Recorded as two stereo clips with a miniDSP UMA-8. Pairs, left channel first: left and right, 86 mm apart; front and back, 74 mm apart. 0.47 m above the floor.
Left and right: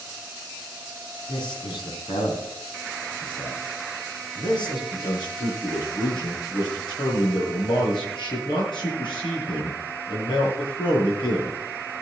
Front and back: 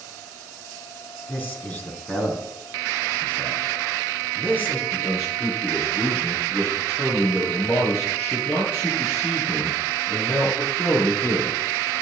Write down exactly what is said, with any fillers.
This is the fellow, she said. This is the unscrupulous regent was determined that the modest should not supersede him and mount before the hill.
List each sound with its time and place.
1.3 s a man speaking: 65° left, 4.5 m
4.9 s a man speaking: 65° left, 9.5 m